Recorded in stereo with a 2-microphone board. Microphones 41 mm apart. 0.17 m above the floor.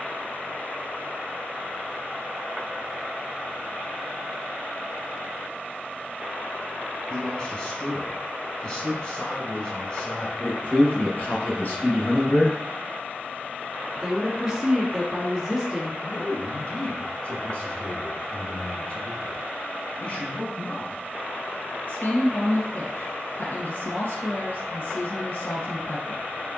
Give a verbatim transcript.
He lost his stirrup. He slipped sideways on the saddle. It proved to be a copy of the Speedy Hummingbird. They would have perceived that by resisting... No, indeed, said Missus Hayward, handing him the ticket. We should hope not. Skin and bone the fish, cut into small squares and season with salt and pepper.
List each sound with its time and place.
7.1 s a man speaking: 20° left (ahead or behind), 1.1 m
10.4 s a man speaking: 40° left (ahead or behind), 2.0 m
13.9 s a woman speaking: 10° right (ahead or behind), 1.1 m
16.0 s a man speaking: 30° left (ahead or behind), 1.8 m
21.9 s a woman speaking: 50° left (ahead or behind), 1.5 m